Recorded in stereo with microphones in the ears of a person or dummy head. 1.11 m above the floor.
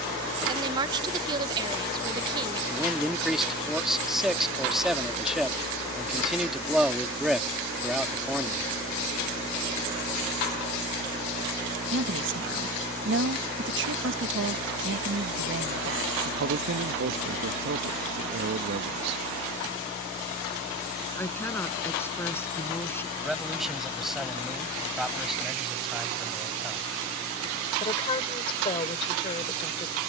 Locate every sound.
0.5 s a woman speaking: 25° right (ahead or behind)
2.7 s a man speaking: centre (ahead or behind)
11.9 s a woman speaking: 60° right (ahead or behind)
16.2 s a man speaking: 60° right (ahead or behind)
21.2 s a woman speaking: 15° left (ahead or behind)
23.2 s a man speaking: centre (ahead or behind)
27.8 s a woman speaking: 30° left (ahead or behind)